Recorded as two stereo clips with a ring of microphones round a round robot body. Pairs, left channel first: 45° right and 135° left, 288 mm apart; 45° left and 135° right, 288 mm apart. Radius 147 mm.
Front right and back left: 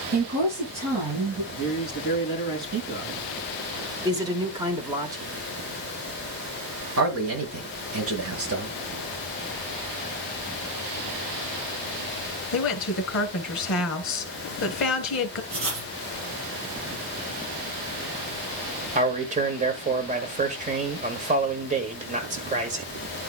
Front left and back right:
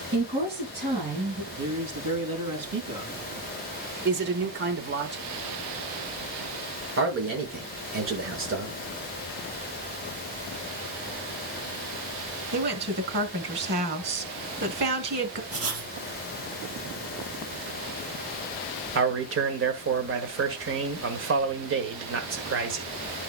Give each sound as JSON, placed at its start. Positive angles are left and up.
{"t": 0.1, "sound": "a woman speaking", "azimuth_deg": 170, "distance_m": 7.0}
{"t": 1.5, "sound": "a man speaking", "azimuth_deg": -150, "distance_m": 4.5}
{"t": 4.0, "sound": "a man speaking", "azimuth_deg": -155, "distance_m": 1.5}
{"t": 7.0, "sound": "a man speaking", "azimuth_deg": 175, "distance_m": 5.0}
{"t": 12.5, "sound": "a woman speaking", "azimuth_deg": -85, "distance_m": 2.0}
{"t": 15.5, "sound": "writing", "azimuth_deg": -175, "distance_m": 4.0}
{"t": 18.9, "sound": "a man speaking", "azimuth_deg": -165, "distance_m": 1.5}